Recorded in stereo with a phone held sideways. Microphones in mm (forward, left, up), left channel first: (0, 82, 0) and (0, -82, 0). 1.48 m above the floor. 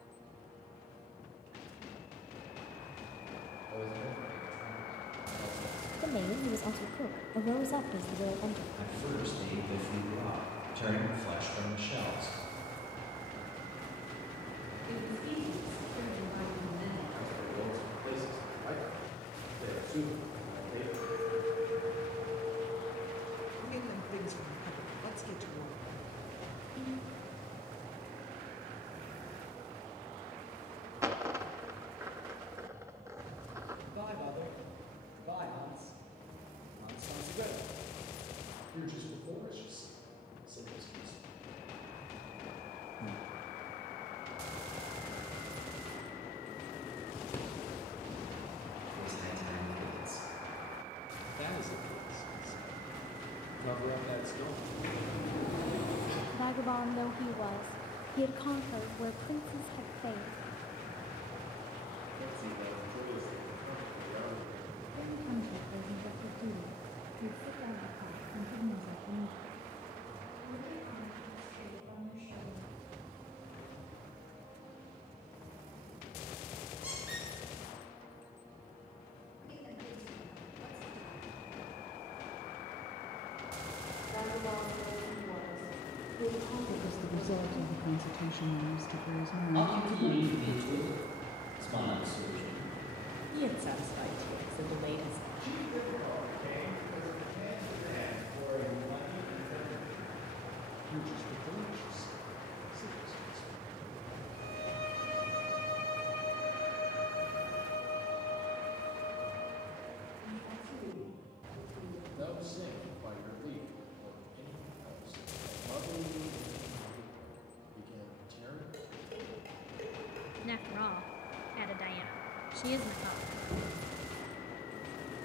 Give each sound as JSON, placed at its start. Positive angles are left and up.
{"t": 3.7, "sound": "a man speaking", "side_deg": 5, "distance_m": 5.0}
{"t": 6.0, "sound": "a woman speaking", "side_deg": 30, "distance_m": 1.2}
{"t": 8.8, "sound": "a man speaking", "side_deg": -30, "distance_m": 6.0}
{"t": 14.9, "sound": "a woman speaking", "side_deg": -70, "distance_m": 6.5}
{"t": 17.1, "sound": "a man speaking", "side_deg": -20, "distance_m": 4.0}
{"t": 20.9, "sound": "a clink", "side_deg": -50, "distance_m": 3.5}
{"t": 23.6, "sound": "a woman speaking", "side_deg": 45, "distance_m": 1.3}
{"t": 26.8, "sound": "a ringtone", "side_deg": 0, "distance_m": 1.6}
{"t": 31.0, "sound": "a dropped coin", "side_deg": -15, "distance_m": 0.9}
{"t": 33.9, "sound": "a man speaking", "side_deg": -75, "distance_m": 3.0}
{"t": 38.7, "sound": "a man speaking", "side_deg": -30, "distance_m": 5.5}
{"t": 43.0, "sound": "breathing", "side_deg": 60, "distance_m": 1.2}
{"t": 47.3, "sound": "a rattle", "side_deg": 15, "distance_m": 3.0}
{"t": 49.0, "sound": "a man speaking", "side_deg": -65, "distance_m": 5.5}
{"t": 51.4, "sound": "a man speaking", "side_deg": 50, "distance_m": 2.0}
{"t": 54.6, "sound": "a sliding door", "side_deg": 50, "distance_m": 3.0}
{"t": 56.3, "sound": "a woman speaking", "side_deg": 30, "distance_m": 0.7}
{"t": 62.2, "sound": "a man speaking", "side_deg": -70, "distance_m": 2.5}
{"t": 65.0, "sound": "a woman speaking", "side_deg": -60, "distance_m": 1.1}
{"t": 70.4, "sound": "a woman speaking", "side_deg": -85, "distance_m": 8.5}
{"t": 76.8, "sound": "a squeak", "side_deg": -10, "distance_m": 6.5}
{"t": 79.4, "sound": "a woman speaking", "side_deg": 5, "distance_m": 9.5}
{"t": 84.0, "sound": "a woman speaking", "side_deg": 25, "distance_m": 6.0}
{"t": 86.7, "sound": "a woman speaking", "side_deg": 75, "distance_m": 0.8}
{"t": 89.5, "sound": "a man speaking", "side_deg": -55, "distance_m": 10.0}
{"t": 93.3, "sound": "a woman speaking", "side_deg": -80, "distance_m": 2.0}
{"t": 95.3, "sound": "a man speaking", "side_deg": -55, "distance_m": 8.0}
{"t": 100.9, "sound": "a man speaking", "side_deg": 5, "distance_m": 1.7}
{"t": 104.3, "sound": "a violin", "side_deg": -30, "distance_m": 9.0}
{"t": 110.2, "sound": "a woman speaking", "side_deg": -75, "distance_m": 5.5}
{"t": 112.1, "sound": "a man speaking", "side_deg": -30, "distance_m": 3.5}
{"t": 118.7, "sound": "dishes clattering", "side_deg": -65, "distance_m": 4.5}
{"t": 120.4, "sound": "a woman speaking", "side_deg": 75, "distance_m": 0.6}
{"t": 123.5, "sound": "knocking", "side_deg": -40, "distance_m": 2.5}